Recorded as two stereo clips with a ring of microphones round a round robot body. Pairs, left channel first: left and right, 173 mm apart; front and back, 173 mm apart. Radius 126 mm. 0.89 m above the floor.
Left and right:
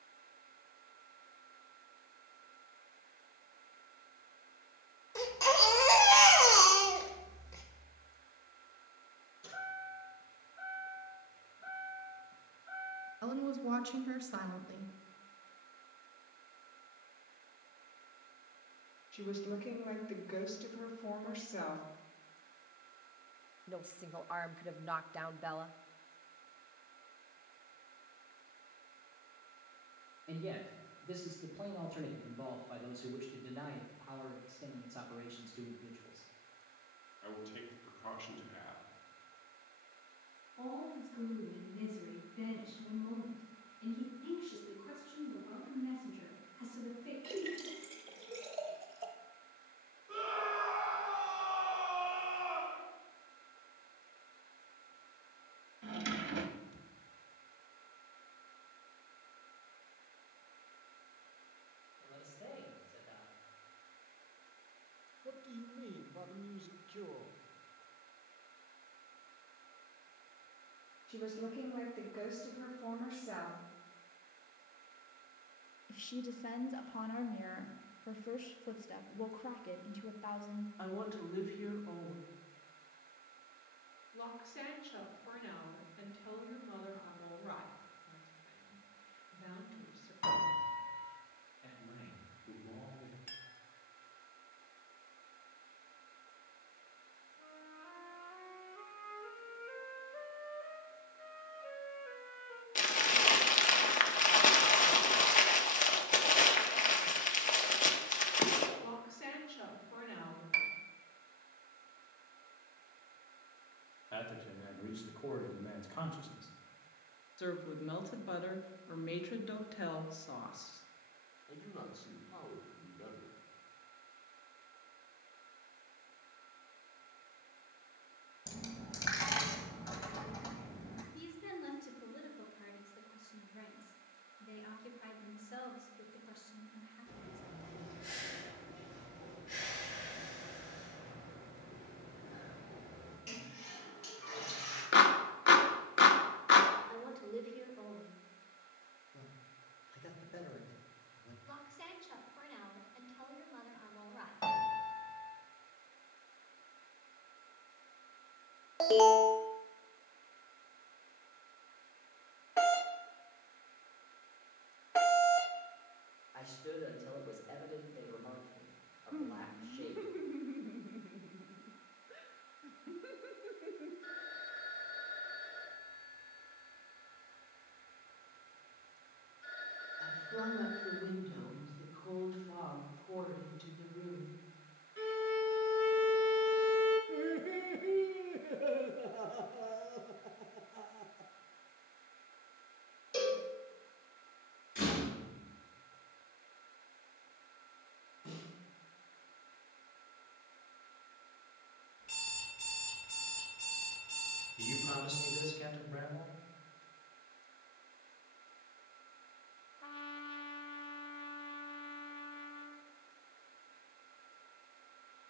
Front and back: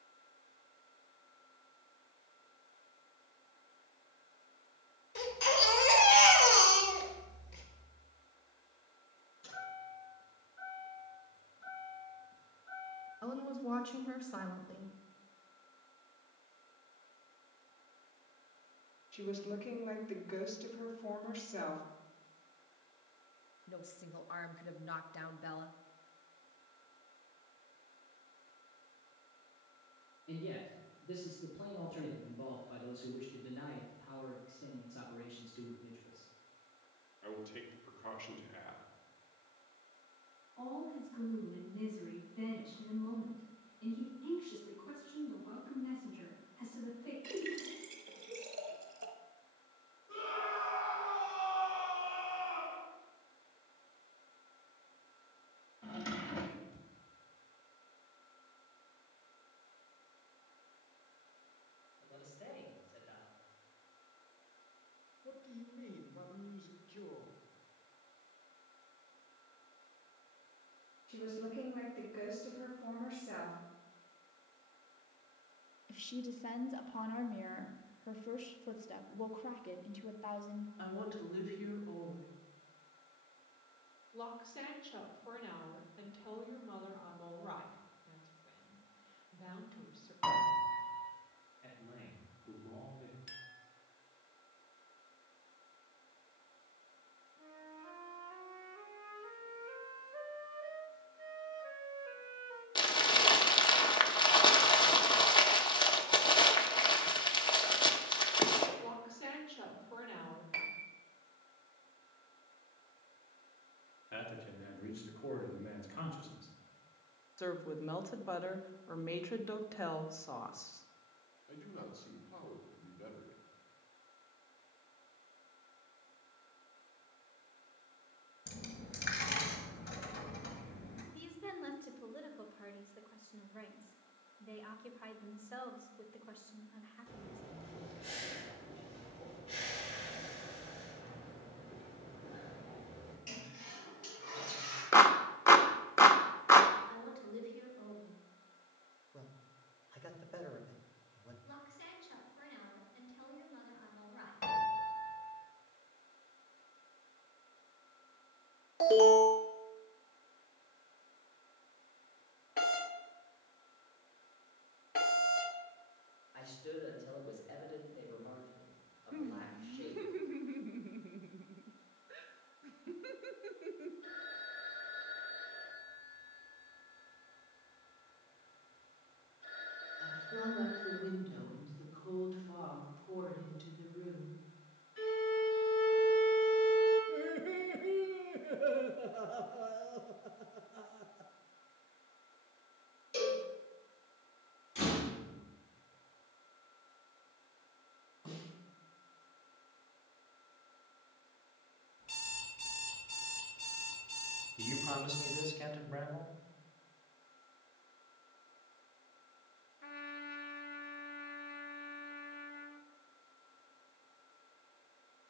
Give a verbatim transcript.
Ellen was watching her silently. She was looking like the ghost of her former self. No single arm could have knocked down Bella. And yet, this is the plain alternative involved by those who wish to deny it the power of extending its operations to individuals. I will take the precaution to add. All his gloom and misery vanished in a moment, and he anxiously questioned the welcome messenger as to the fate. "Let us stay," said Dal. What do you mean by the music cure? She was looking like the ghost of her former self. If she descends upon our mirror, her first footstep will crack it into a thousand. I want to live here always. Lock Sanch up for an hour and tell your mother I'm all right, answered Ben, bound to a certain... At length, the long... Lock Sanch up for an hour. Atherton had reached the core of the man's consciousness. Served with melted butter or maitre d'hotel sauce. I do not see how it could be better. These men left to political parties the question of rights. They occupied themselves with the question of happiness. I want to live here always. Well, I got the better of it. What? Lock Sanch up for an hour and tell your mother I'm all right. I stood until it was evident they remarked me, a black shape. I flung up the window and the cold fog poured into the room. Do you promise me this, Captain Bramwell?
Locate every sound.
5.2 s a baby crying: 15° left, 1.7 m
9.4 s a chime: 15° right, 4.5 m
13.2 s a woman speaking: 85° right, 0.9 m
19.1 s a woman speaking: 45° left, 2 m
23.7 s a woman speaking: 10° right, 0.7 m
30.3 s a man speaking: 15° right, 1.6 m
37.2 s a man speaking: 35° left, 2.5 m
40.6 s a woman speaking: 60° left, 5.5 m
47.2 s a splash: 145° right, 0.7 m
50.1 s a scream: 5° right, 3.5 m
55.8 s a drawer: 75° right, 0.9 m
62.0 s a man speaking: 35° left, 4.5 m
65.2 s a man speaking: 40° right, 1.2 m
71.1 s a woman speaking: 25° left, 2 m
75.9 s a woman speaking: 45° left, 1.1 m
80.8 s a woman speaking: 15° left, 2.5 m
84.1 s a woman speaking: 65° left, 2.5 m
90.2 s a piano: 80° left, 3 m
91.6 s a man speaking: 45° left, 2.5 m
93.3 s a clink: 10° left, 1.3 m
97.4 s a flute: 170° left, 1.0 m
102.8 s crumpling: 60° left, 1.0 m
108.8 s a woman speaking: 55° left, 4 m
110.5 s a piano: 95° right, 0.9 m
114.1 s a man speaking: 25° left, 1.8 m
117.4 s a woman speaking: 75° left, 1.0 m
121.5 s a man speaking: 30° left, 1.9 m
128.5 s a dropped coin: 20° left, 1.8 m
131.1 s a woman speaking: 80° left, 1.6 m
137.1 s breathing: 55° left, 3.5 m
143.3 s a toilet flushing: 40° left, 5 m
144.9 s a clap: 75° left, 0.9 m
146.9 s a woman speaking: 5° left, 3.5 m
149.1 s a man speaking: 75° left, 1.6 m
151.4 s a woman speaking: 5° left, 3.5 m
154.4 s a piano: 25° left, 1.5 m
158.8 s an alarm: straight ahead, 1.7 m
162.6 s a doorbell: 15° left, 1.6 m
166.3 s a man speaking: 15° left, 3.5 m
169.1 s laughter: 175° right, 0.6 m
174.0 s a phone ringing: 55° left, 4.5 m
180.0 s a woman speaking: 45° left, 3 m
185.0 s a violin: 15° right, 4 m
187.1 s laughter: 135° right, 0.5 m
193.1 s a cowbell: 25° left, 4 m
194.8 s a door slam: 50° left, 5.5 m
198.2 s a snare drum: 60° left, 5 m
202.0 s an alarm clock: 45° left, 5.5 m
204.6 s a man speaking: 80° left, 3 m
209.8 s a trumpet: 25° left, 1.0 m